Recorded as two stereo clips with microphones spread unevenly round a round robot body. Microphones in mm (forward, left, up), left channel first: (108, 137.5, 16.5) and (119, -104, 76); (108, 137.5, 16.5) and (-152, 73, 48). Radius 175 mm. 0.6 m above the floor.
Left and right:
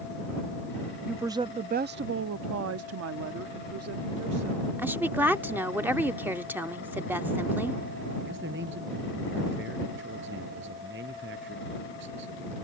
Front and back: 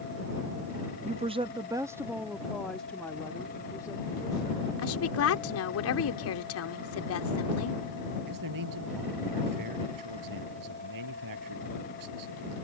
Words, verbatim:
You present the best of all replies to my letter in presenting yourself. I should be glad to know whatever you care to tell me, said Beth simply. Because there needs to be more fair and neutral examples of manufactured injustice.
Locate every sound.
1.0 s a woman speaking: 150° left; by 4.7 s 65° right
4.8 s a woman speaking: straight ahead
8.3 s a man speaking: 145° right